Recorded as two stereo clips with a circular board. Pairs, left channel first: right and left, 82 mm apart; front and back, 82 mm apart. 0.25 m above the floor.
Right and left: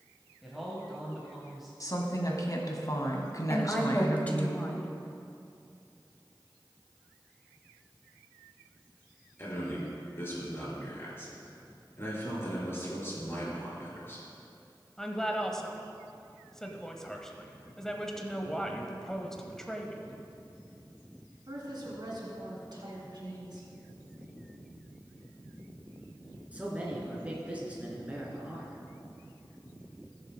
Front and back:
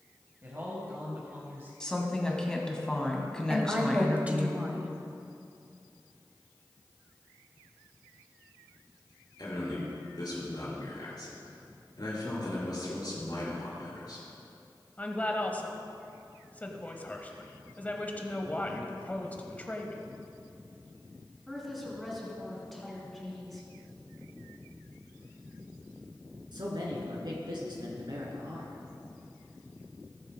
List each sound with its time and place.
0.4 s a man speaking: 175° left, 1.7 m
1.8 s a woman speaking: 80° right, 1.6 m
3.5 s a woman speaking: 135° right, 1.2 m
9.4 s a man speaking: 30° right, 4 m
15.0 s a woman speaking: 20° right, 1.0 m
21.5 s a woman speaking: 90° left, 2.5 m
26.5 s a man speaking: 160° left, 3 m